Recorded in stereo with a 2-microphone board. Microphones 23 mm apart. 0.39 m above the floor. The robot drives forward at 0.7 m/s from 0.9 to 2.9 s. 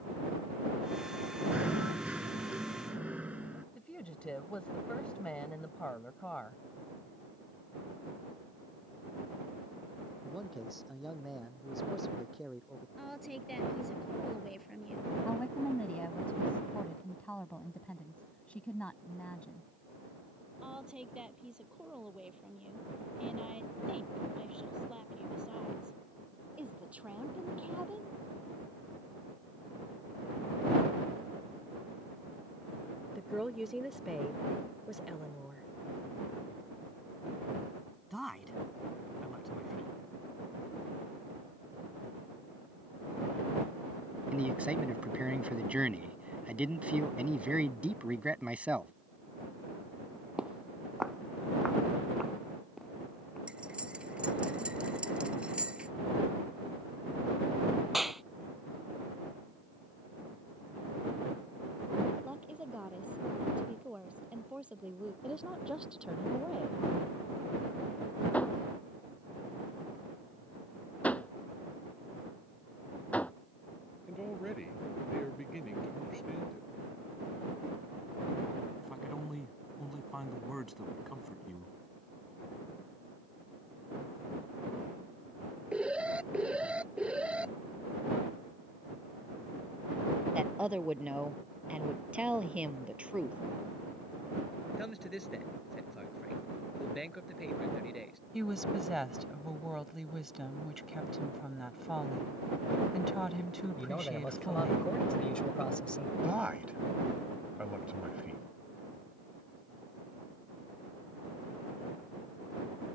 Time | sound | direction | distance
1.5 | knocking | 75° right (ahead or behind) | ?
3.8 | a woman speaking | 55° left (ahead or behind) | ?
10.2 | a man speaking | 5° right (ahead or behind) | ?
13.0 | a woman speaking | 5° right (ahead or behind) | ?
15.2 | a woman speaking | 65° left (ahead or behind) | ?
20.6 | a woman speaking | 35° right (ahead or behind) | ?
26.6 | a woman speaking | 75° right (ahead or behind) | ?
33.1 | a woman speaking | 15° right (ahead or behind) | ?
38.1 | a man speaking | 5° right (ahead or behind) | ?
44.3 | a man speaking | 70° right (ahead or behind) | ?
50.4 | footsteps | 50° right (ahead or behind) | ?
53.5 | cutlery clinking | 50° right (ahead or behind) | ?
57.9 | a clap | 10° right (ahead or behind) | ?
62.2 | a woman speaking | 65° right (ahead or behind) | ?
65.2 | a woman speaking | 40° right (ahead or behind) | ?
68.3 | hammering | 85° left | ?
74.1 | a man speaking | 10° left (ahead or behind) | ?
78.8 | a man speaking | 10° right (ahead or behind) | ?
85.7 | an alarm | 50° right (ahead or behind) | ?
90.3 | a woman speaking | 60° right (ahead or behind) | ?
94.8 | a man speaking | 10° right (ahead or behind) | ?
98.3 | a woman speaking | 15° right (ahead or behind) | ?
103.8 | a man speaking | 50° left (ahead or behind) | ?
106.2 | a man speaking | 60° right (ahead or behind) | ?